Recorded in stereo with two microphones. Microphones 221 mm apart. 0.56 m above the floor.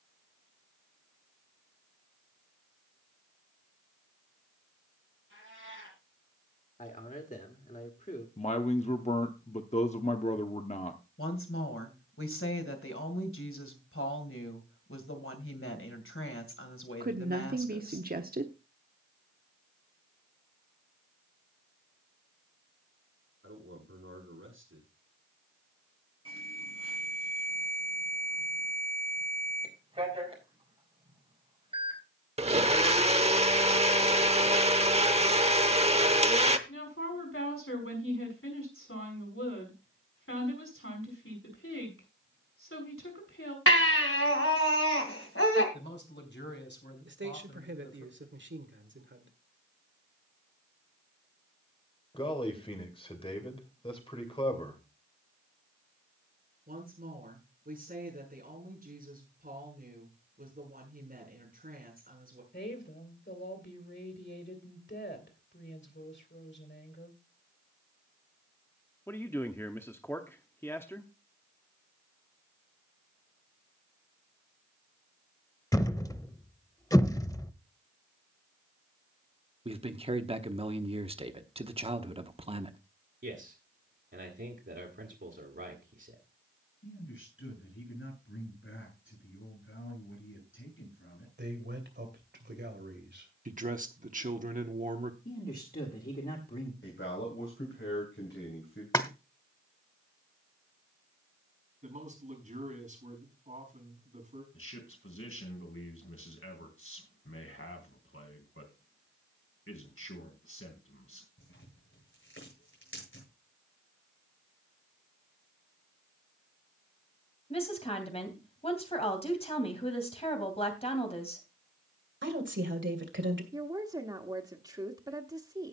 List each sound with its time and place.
5.3 s a cat meowing: 65° right (ahead or behind), 6 m
6.8 s a man speaking: 35° left (ahead or behind), 1.6 m
8.4 s a man speaking: 30° left (ahead or behind), 0.8 m
11.2 s a woman speaking: 75° left (ahead or behind), 2.5 m
17.0 s a woman speaking: 45° right (ahead or behind), 0.9 m
23.4 s a man speaking: 70° right (ahead or behind), 6.5 m
26.2 s an alarm: 25° right (ahead or behind), 4 m
32.4 s a blender: 30° right (ahead or behind), 0.8 m
36.7 s a woman speaking: 75° left (ahead or behind), 5.5 m
43.7 s a baby crying: 80° left, 2.5 m
45.7 s a man speaking: 55° left (ahead or behind), 3.5 m
47.0 s a man speaking: 60° right (ahead or behind), 1.6 m
52.1 s a man speaking: 25° left (ahead or behind), 2.5 m
56.7 s a woman speaking: 40° right (ahead or behind), 6.5 m
62.5 s a woman speaking: 55° left (ahead or behind), 2.5 m
69.1 s a man speaking: 10° left (ahead or behind), 0.9 m
75.7 s a thud: 15° left (ahead or behind), 0.6 m
79.7 s a man speaking: 25° right (ahead or behind), 0.9 m
83.2 s a man speaking: 55° right (ahead or behind), 2 m
86.8 s a man speaking: 75° left (ahead or behind), 7.5 m
91.4 s a man speaking: 55° right (ahead or behind), 2.5 m
93.5 s a man speaking: 40° right (ahead or behind), 0.9 m
95.2 s a man speaking: 45° left (ahead or behind), 1.9 m
96.8 s a man speaking: 60° left (ahead or behind), 3 m
98.9 s a splash: 20° left (ahead or behind), 1.4 m
101.8 s a man speaking: 35° right (ahead or behind), 5 m
104.5 s a man speaking: 75° left (ahead or behind), 3.5 m
111.4 s tearing paper: 80° left, 8 m
117.5 s a woman speaking: 30° left (ahead or behind), 2.5 m
122.2 s a woman speaking: 60° right (ahead or behind), 2.5 m
123.5 s a woman speaking: 20° right (ahead or behind), 1.2 m